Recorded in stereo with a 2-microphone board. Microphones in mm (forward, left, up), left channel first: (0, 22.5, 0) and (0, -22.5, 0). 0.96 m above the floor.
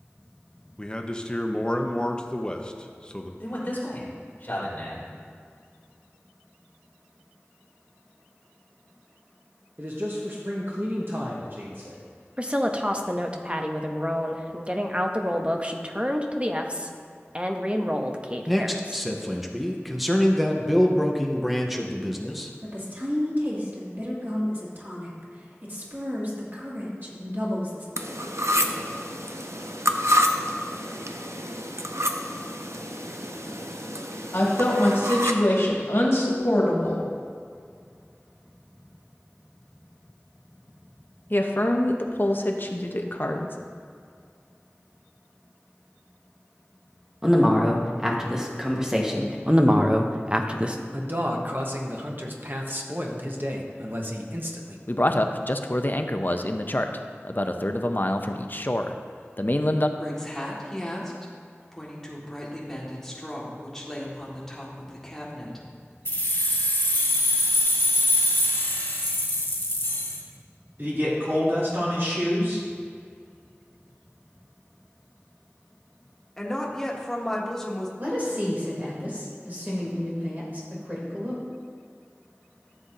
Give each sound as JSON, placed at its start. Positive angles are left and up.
{"t": 0.8, "sound": "a man speaking", "side_deg": 15, "distance_m": 0.7}
{"t": 3.4, "sound": "a man speaking", "side_deg": 45, "distance_m": 3.0}
{"t": 9.8, "sound": "a man speaking", "side_deg": -55, "distance_m": 1.0}
{"t": 12.4, "sound": "a woman speaking", "side_deg": -25, "distance_m": 0.7}
{"t": 18.5, "sound": "a man speaking", "side_deg": -5, "distance_m": 0.8}
{"t": 22.6, "sound": "a woman speaking", "side_deg": -50, "distance_m": 2.0}
{"t": 28.0, "sound": "cutlery clinking", "side_deg": -85, "distance_m": 0.6}
{"t": 34.3, "sound": "a woman speaking", "side_deg": 60, "distance_m": 1.8}
{"t": 41.3, "sound": "a woman speaking", "side_deg": 50, "distance_m": 0.8}
{"t": 47.2, "sound": "a man speaking", "side_deg": -10, "distance_m": 1.2}
{"t": 49.5, "sound": "a man speaking", "side_deg": -25, "distance_m": 0.7}
{"t": 50.9, "sound": "a man speaking", "side_deg": -50, "distance_m": 1.0}
{"t": 54.9, "sound": "a man speaking", "side_deg": 40, "distance_m": 0.6}
{"t": 60.0, "sound": "a woman speaking", "side_deg": 10, "distance_m": 1.9}
{"t": 66.0, "sound": "keys jangling", "side_deg": 55, "distance_m": 1.7}
{"t": 70.8, "sound": "a man speaking", "side_deg": -50, "distance_m": 3.0}
{"t": 76.4, "sound": "a woman speaking", "side_deg": 10, "distance_m": 1.2}
{"t": 78.0, "sound": "a woman speaking", "side_deg": -35, "distance_m": 3.0}